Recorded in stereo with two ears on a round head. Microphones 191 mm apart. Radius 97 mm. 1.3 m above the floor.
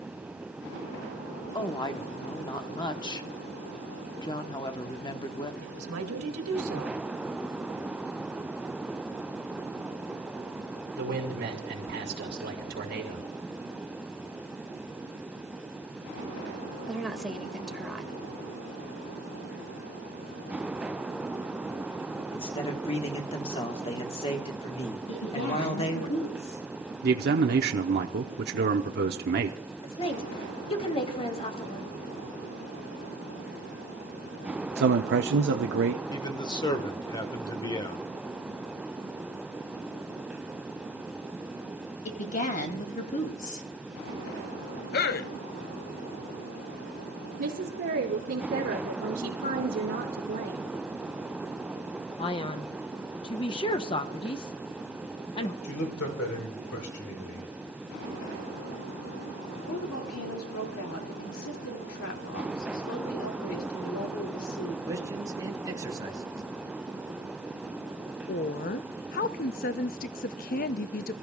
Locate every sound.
1.6 s a woman speaking: 25° left (ahead or behind), 1.0 m
5.6 s a woman speaking: 80° right, 1.8 m
11.0 s a man speaking: 55° right (ahead or behind), 4.5 m
16.9 s a woman speaking: centre (ahead or behind), 2.0 m
22.3 s a man speaking: 25° left (ahead or behind), 1.5 m
25.1 s a woman speaking: 80° left, 6.5 m
27.0 s a man speaking: 50° right (ahead or behind), 0.8 m
29.8 s a woman speaking: 30° left (ahead or behind), 2.5 m
34.8 s a man speaking: 60° right (ahead or behind), 0.6 m
36.1 s a man speaking: 25° left (ahead or behind), 1.2 m
42.0 s a woman speaking: 45° left (ahead or behind), 2.5 m
44.9 s a man speaking: 50° left (ahead or behind), 0.7 m
47.4 s a woman speaking: 50° right (ahead or behind), 3.5 m
52.2 s a man speaking: 25° left (ahead or behind), 0.6 m
55.6 s a man speaking: 85° left, 4 m
59.6 s a woman speaking: 80° left, 2.5 m
64.9 s a man speaking: 20° right (ahead or behind), 2 m
68.3 s a woman speaking: 45° left (ahead or behind), 0.5 m